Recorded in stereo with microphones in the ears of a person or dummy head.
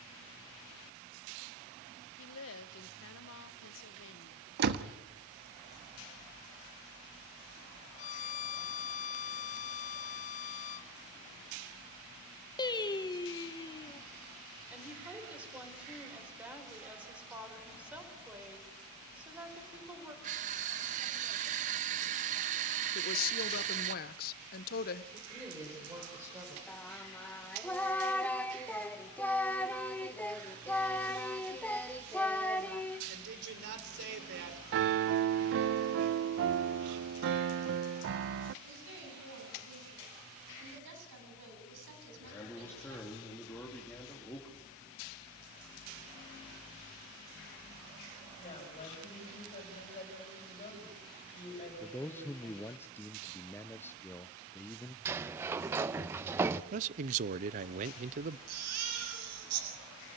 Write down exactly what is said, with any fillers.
He lived in Panama, Pennsylvania. And he played this one tune as badly as his father himself played, so that the people were... It was sealed up in wax and told it. And did you not say that? It's very important to be here. From the dust on the road, the scent is not... The handle was turned and the door began to open. For those whom we once deemed to be men of skill, or even thus exhorted, I went into the...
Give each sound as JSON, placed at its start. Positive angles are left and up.
{"t": 2.2, "sound": "a woman speaking", "side_deg": 65, "distance_m": 1.3}
{"t": 4.6, "sound": "a door slam", "side_deg": -55, "distance_m": 1.3}
{"t": 8.0, "sound": "a violin", "side_deg": 35, "distance_m": 0.7}
{"t": 12.6, "sound": "singing", "side_deg": 20, "distance_m": 0.9}
{"t": 14.7, "sound": "a woman speaking", "side_deg": -10, "distance_m": 5.5}
{"t": 20.2, "sound": "crushing", "side_deg": -40, "distance_m": 0.9}
{"t": 22.9, "sound": "a woman speaking", "side_deg": 50, "distance_m": 1.1}
{"t": 25.1, "sound": "a woman speaking", "side_deg": -15, "distance_m": 5.5}
{"t": 26.7, "sound": "singing", "side_deg": 5, "distance_m": 1.0}
{"t": 33.1, "sound": "a woman speaking", "side_deg": -60, "distance_m": 4.5}
{"t": 34.7, "sound": "a piano", "side_deg": -55, "distance_m": 0.5}
{"t": 38.6, "sound": "a woman speaking", "side_deg": -65, "distance_m": 9.0}
{"t": 42.2, "sound": "a man speaking", "side_deg": 10, "distance_m": 3.0}
{"t": 48.4, "sound": "a woman speaking", "side_deg": 35, "distance_m": 5.5}
{"t": 51.8, "sound": "a man speaking", "side_deg": 15, "distance_m": 0.7}
{"t": 55.0, "sound": "a sliding door", "side_deg": -15, "distance_m": 0.8}
{"t": 56.7, "sound": "a man speaking", "side_deg": -40, "distance_m": 0.7}
{"t": 58.5, "sound": "a baby crying", "side_deg": -90, "distance_m": 7.5}